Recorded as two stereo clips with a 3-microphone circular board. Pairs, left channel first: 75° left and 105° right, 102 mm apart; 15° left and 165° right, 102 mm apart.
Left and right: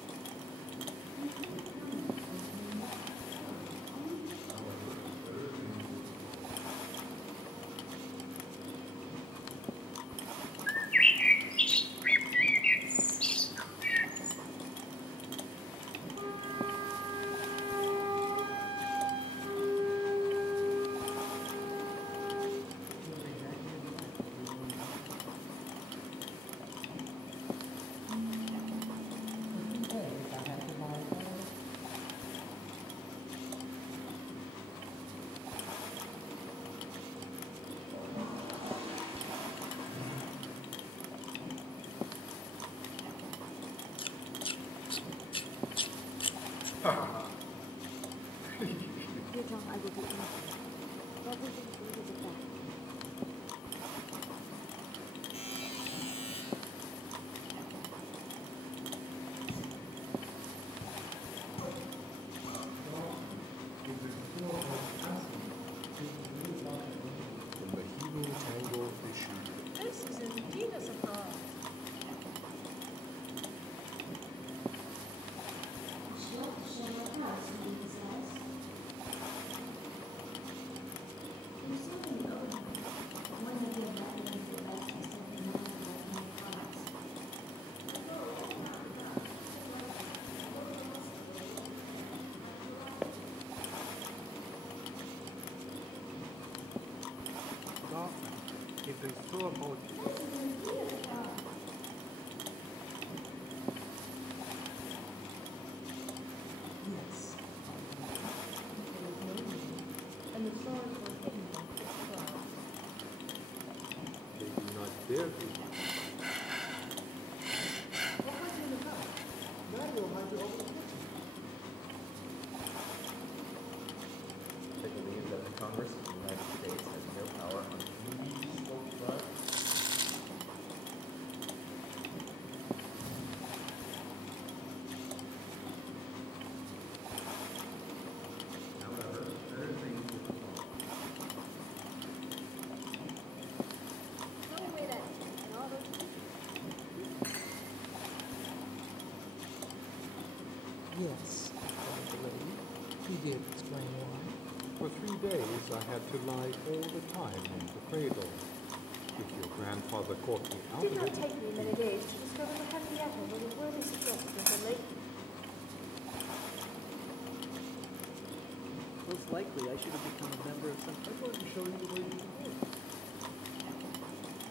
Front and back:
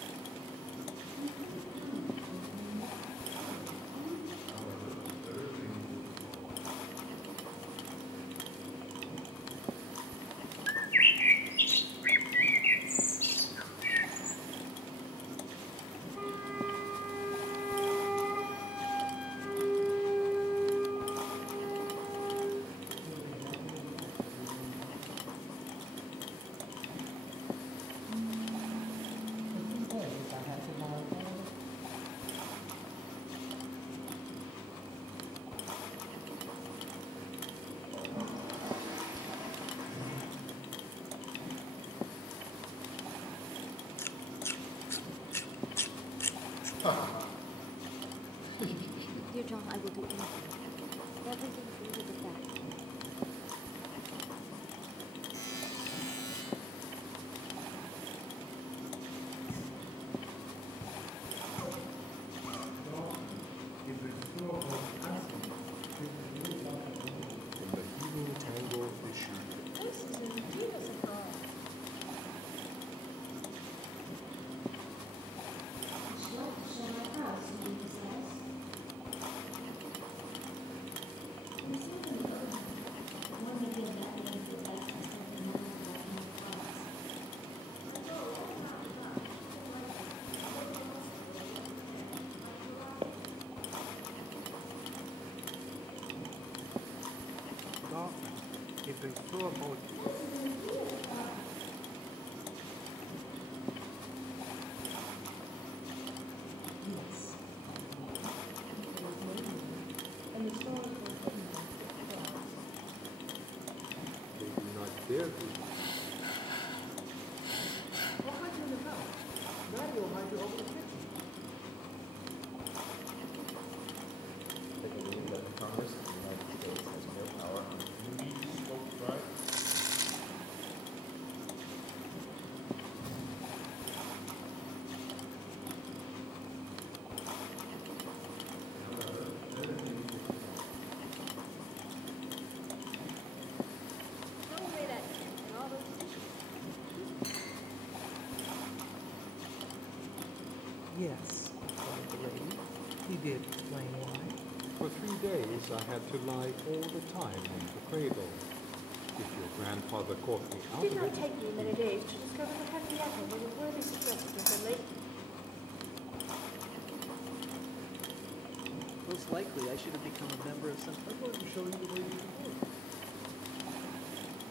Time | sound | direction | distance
1.2 | a woman speaking | 170° right | 6 m
4.4 | a man speaking | 65° right | 8.5 m
10.7 | a bird | 15° left | 0.8 m
16.1 | a flute | 85° right | 3.5 m
23.0 | a man speaking | 155° left | 3 m
28.1 | a pop | 105° right | 3.5 m
29.5 | a man speaking | 140° left | 2.5 m
37.9 | a toilet flushing | 120° right | 9 m
44.0 | chewing | 75° left | 0.5 m
46.8 | laughter | 5° left | 1.6 m
49.3 | a woman speaking | 95° left | 0.7 m
55.3 | a buzzer | 70° left | 5 m
59.5 | a pop | 80° left | 4 m
62.8 | a man speaking | 50° right | 6 m
66.2 | a man speaking | 165° left | 3.5 m
67.6 | a man speaking | 135° right | 1.5 m
69.7 | a woman speaking | 20° right | 2 m
76.1 | a woman speaking | 115° right | 6 m
81.6 | a woman speaking | 20° left | 6 m
87.9 | a woman speaking | 50° left | 5.5 m
93.0 | footsteps | 170° left | 1.7 m
97.8 | a man speaking | 130° right | 0.9 m
99.9 | a woman speaking | 15° left | 3 m
106.8 | a woman speaking | 20° left | 3 m
108.9 | a woman speaking | 175° right | 2 m
114.4 | a man speaking | 150° left | 1.3 m
115.7 | breathing | 20° right | 0.7 m
118.2 | a man speaking | 70° left | 1.9 m
124.8 | a man speaking | 15° left | 2 m
128.0 | a man speaking | 100° left | 2.0 m
129.4 | crumpling | 125° right | 1.1 m
133.0 | an explosion | 45° left | 2 m
138.8 | a man speaking | straight behind | 6 m
144.5 | a woman speaking | 70° right | 1.4 m
147.2 | a clink | 5° left | 3.5 m
150.9 | a woman speaking | 75° left | 1.0 m
154.8 | a man speaking | 130° left | 0.9 m
160.7 | a woman speaking | 130° left | 1.6 m
163.8 | cutlery clinking | 40° right | 1.9 m
169.1 | a man speaking | 95° left | 0.7 m
171.1 | a man speaking | 135° left | 1.4 m